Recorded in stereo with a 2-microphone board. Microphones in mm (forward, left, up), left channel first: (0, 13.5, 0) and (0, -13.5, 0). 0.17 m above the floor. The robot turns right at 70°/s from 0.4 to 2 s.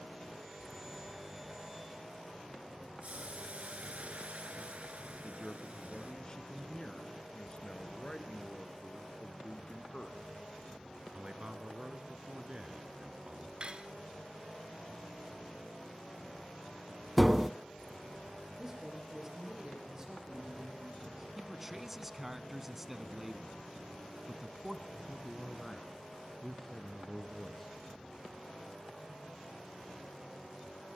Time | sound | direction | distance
3.0 | boiling | 60° right (ahead or behind) | 1.3 m
5.1 | a man speaking | 30° left (ahead or behind) | 2.5 m
11.1 | a man speaking | 35° right (ahead or behind) | 2.5 m
13.6 | cutlery clinking | 40° right (ahead or behind) | 1.3 m
17.2 | tapping | 5° right (ahead or behind) | 0.5 m
18.6 | a man speaking | 15° right (ahead or behind) | 8 m
21.4 | a man speaking | 10° right (ahead or behind) | 1.7 m
24.9 | a man speaking | 5° left (ahead or behind) | 2 m